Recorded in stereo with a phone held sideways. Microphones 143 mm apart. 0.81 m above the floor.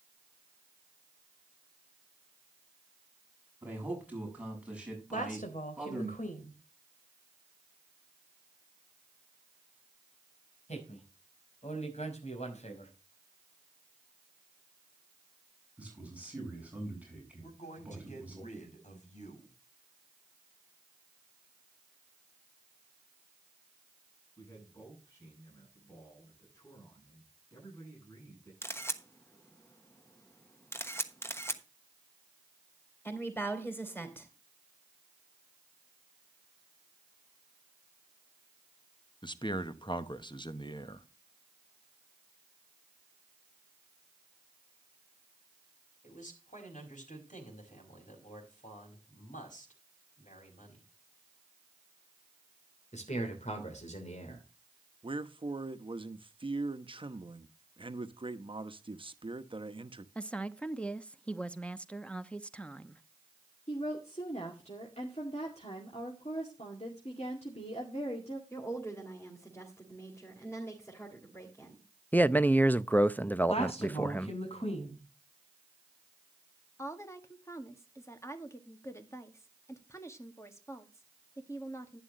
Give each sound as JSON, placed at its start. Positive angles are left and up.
{"t": 3.6, "sound": "a man speaking", "side_deg": -15, "distance_m": 7.0}
{"t": 5.1, "sound": "a woman speaking", "side_deg": 75, "distance_m": 3.5}
{"t": 10.7, "sound": "a man speaking", "side_deg": 55, "distance_m": 4.5}
{"t": 15.8, "sound": "a man speaking", "side_deg": -10, "distance_m": 7.5}
{"t": 17.4, "sound": "a man speaking", "side_deg": 60, "distance_m": 6.5}
{"t": 24.4, "sound": "a man speaking", "side_deg": 20, "distance_m": 9.5}
{"t": 28.6, "sound": "a camera shutter", "side_deg": 20, "distance_m": 1.2}
{"t": 33.0, "sound": "a woman speaking", "side_deg": 15, "distance_m": 3.0}
{"t": 39.2, "sound": "a man speaking", "side_deg": 35, "distance_m": 1.1}
{"t": 46.0, "sound": "a man speaking", "side_deg": 75, "distance_m": 5.0}
{"t": 52.9, "sound": "a man speaking", "side_deg": 60, "distance_m": 3.5}
{"t": 55.0, "sound": "a man speaking", "side_deg": -40, "distance_m": 1.0}
{"t": 60.1, "sound": "a woman speaking", "side_deg": 10, "distance_m": 0.9}
{"t": 63.7, "sound": "a woman speaking", "side_deg": 55, "distance_m": 2.5}
{"t": 68.5, "sound": "a woman speaking", "side_deg": 20, "distance_m": 3.0}
{"t": 72.1, "sound": "a man speaking", "side_deg": 15, "distance_m": 0.5}
{"t": 73.5, "sound": "a woman speaking", "side_deg": 50, "distance_m": 5.5}
{"t": 76.8, "sound": "a woman speaking", "side_deg": 20, "distance_m": 1.7}